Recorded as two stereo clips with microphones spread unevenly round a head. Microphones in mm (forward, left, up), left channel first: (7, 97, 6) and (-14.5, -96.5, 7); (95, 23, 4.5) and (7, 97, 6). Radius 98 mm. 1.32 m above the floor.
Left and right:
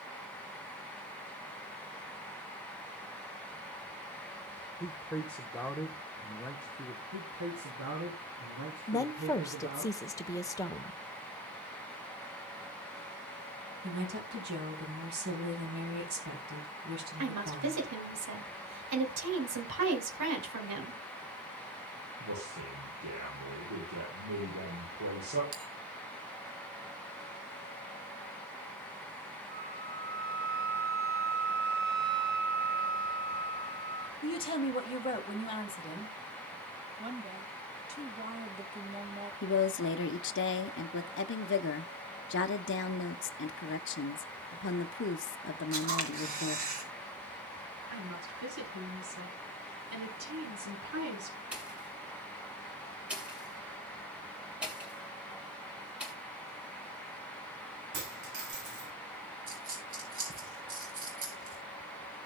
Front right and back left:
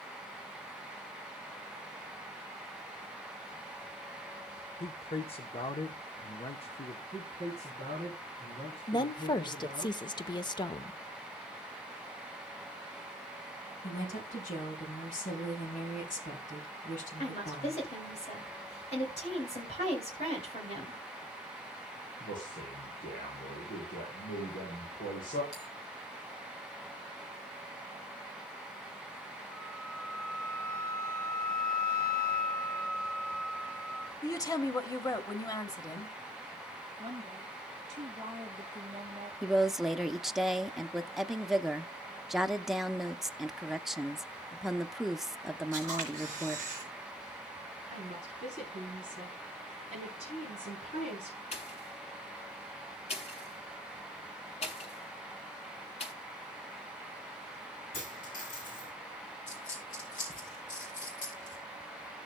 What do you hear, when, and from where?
4.8 s a man speaking: straight ahead, 0.9 m
7.1 s a man speaking: 105° right, 3.5 m
8.9 s a woman speaking: 10° left, 0.9 m
13.8 s a woman speaking: 55° right, 4 m
17.2 s a woman speaking: 100° right, 2.5 m
22.2 s a man speaking: 75° right, 7 m
25.5 s a bell: 110° right, 1.5 m
29.5 s a flute: 120° right, 5 m
34.2 s a woman speaking: 20° left, 1.5 m
37.0 s a woman speaking: 155° right, 1.8 m
39.4 s a woman speaking: 50° left, 0.7 m
45.7 s a camera shutter: 145° right, 3 m
47.9 s a woman speaking: 95° right, 7.5 m
51.5 s a pop: 10° right, 2.5 m
57.9 s a dropped coin: 75° right, 9.5 m
59.5 s a dropped coin: 50° right, 5.5 m